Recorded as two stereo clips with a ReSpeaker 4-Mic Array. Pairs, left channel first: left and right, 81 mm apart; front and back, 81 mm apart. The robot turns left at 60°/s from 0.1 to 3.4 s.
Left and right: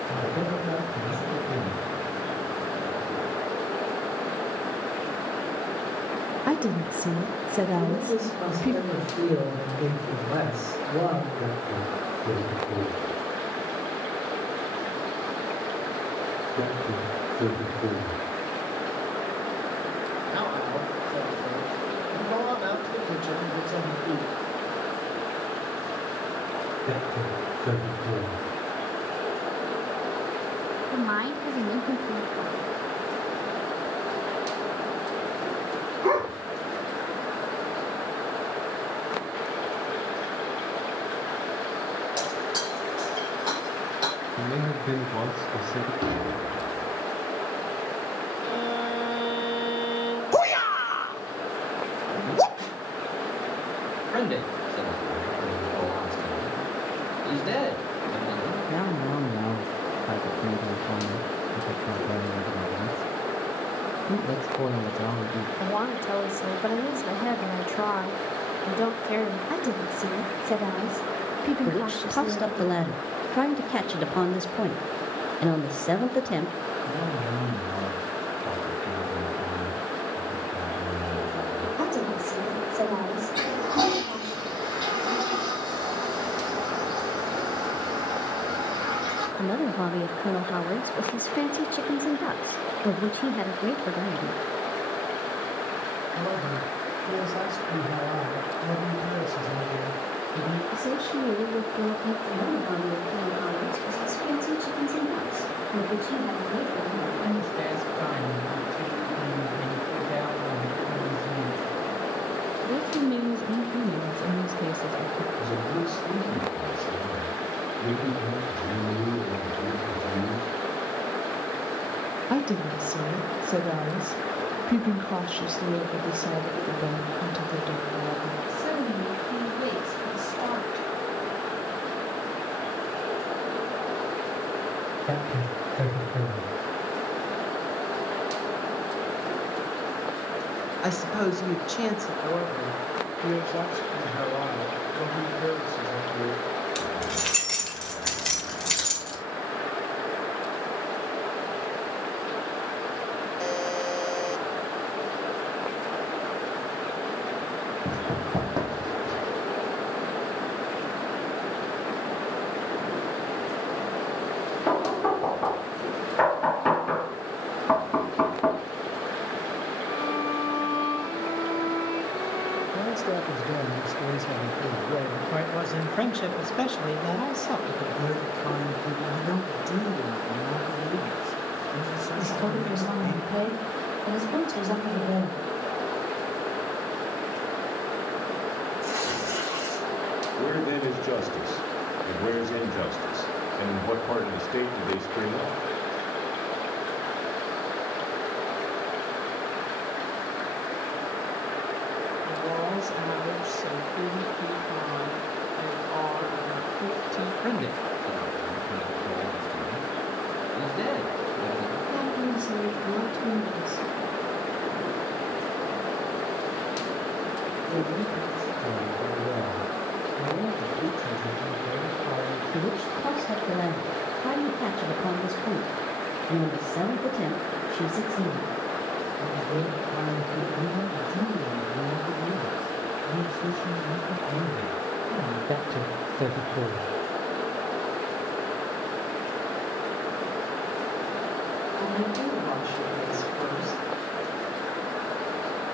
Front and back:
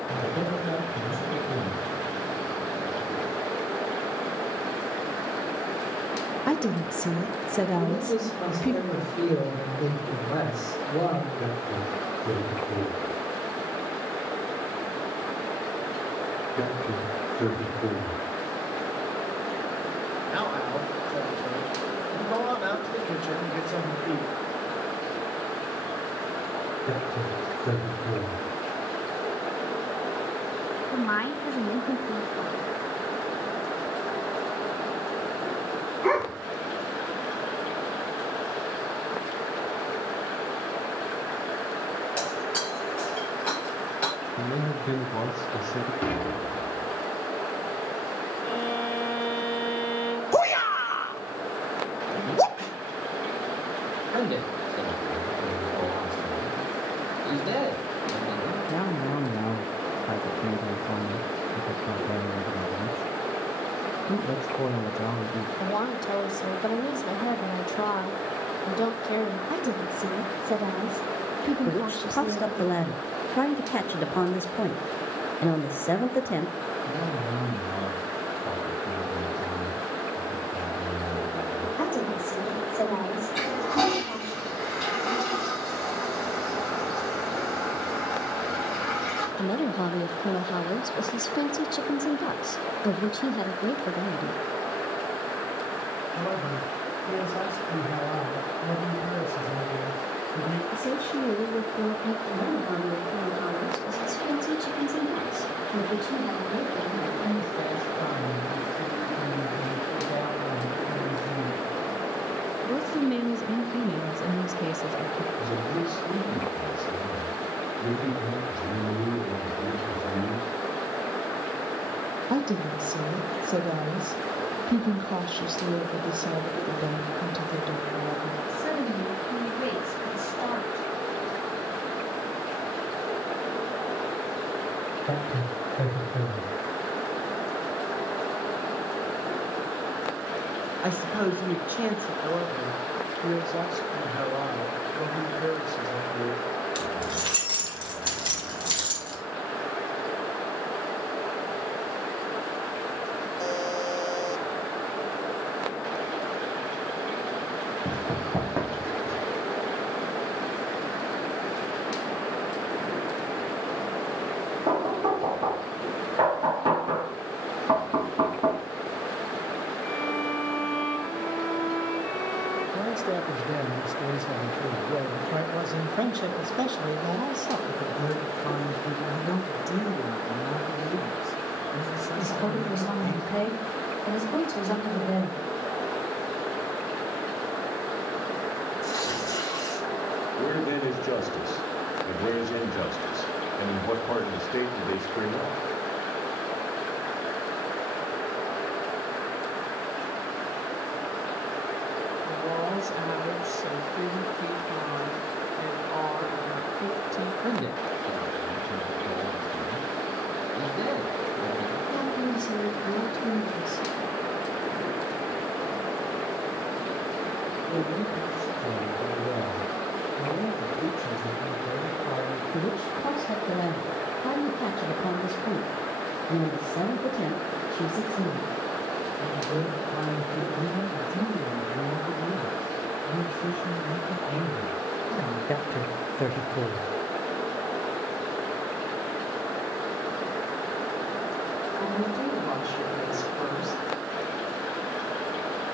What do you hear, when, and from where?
0.1 s a man speaking: 35° left, 3 m; by 1.8 s 65° right, 3 m
6.5 s a woman speaking: 60° right, 0.6 m
7.8 s a man speaking: 35° right, 3.5 m
11.4 s a man speaking: 135° right, 7 m
16.6 s a man speaking: 90° right, 7 m
20.3 s a man speaking: 100° right, 1.8 m
26.9 s a man speaking: 50° right, 2.5 m
30.9 s a woman speaking: 55° right, 1.1 m
36.0 s a dog barking: 85° right, 1.1 m
42.2 s breaking glass: 75° right, 4.5 m
44.4 s a man speaking: 15° right, 1.0 m
46.0 s dishes clattering: 70° right, 1.5 m
48.4 s a violin: 75° right, 5.5 m
50.3 s a shout: 45° left, 0.7 m
52.6 s a clap: 125° right, 6.5 m
54.1 s a man speaking: 165° left, 2.5 m
58.7 s a man speaking: 45° left, 0.6 m
65.6 s a woman speaking: 25° left, 0.8 m
69.5 s a woman speaking: 165° right, 1.1 m
71.7 s a woman speaking: 25° left, 0.7 m
76.8 s a man speaking: 115° right, 3 m
81.8 s a woman speaking: 65° right, 5 m
83.3 s a toilet flushing: 90° right, 6.5 m
89.4 s a woman speaking: 20° left, 0.5 m
96.2 s a man speaking: 65° right, 6 m
100.7 s a woman speaking: 65° right, 1.3 m
102.2 s a woman speaking: 150° right, 3 m
107.2 s a woman speaking: straight ahead, 4 m
112.7 s a woman speaking: 95° right, 0.7 m
115.3 s a man speaking: 165° left, 3 m
122.3 s a woman speaking: 165° right, 1.0 m
128.5 s a woman speaking: 120° right, 5.5 m
135.1 s a man speaking: straight ahead, 4 m
140.8 s a woman speaking: 175° left, 0.7 m
142.2 s a man speaking: 150° left, 1.7 m
146.8 s keys jangling: 170° left, 2.5 m
153.4 s a buzzer: 10° left, 0.9 m
157.8 s running footsteps: 110° right, 3.5 m; by 159.3 s 125° right, 3 m
164.7 s knocking: 165° left, 1.3 m
169.8 s a violin: 85° right, 7.5 m
172.7 s a man speaking: 105° left, 0.5 m
175.3 s a man speaking: 170° left, 1.0 m
177.7 s a man speaking: 45° left, 1.0 m
182.2 s a woman speaking: 75° right, 4.5 m
188.8 s tearing paper: 40° right, 3.5 m
190.4 s a man speaking: 45° left, 1.6 m
202.2 s a woman speaking: 135° right, 1.0 m
207.4 s a man speaking: 170° left, 0.8 m
211.9 s a woman speaking: 15° right, 2.5 m
217.7 s a man speaking: 60° right, 3.5 m
222.5 s a woman speaking: 15° left, 1.3 m
229.2 s a man speaking: 105° right, 5 m
235.5 s a man speaking: 60° right, 0.7 m
241.8 s a woman speaking: 140° right, 6 m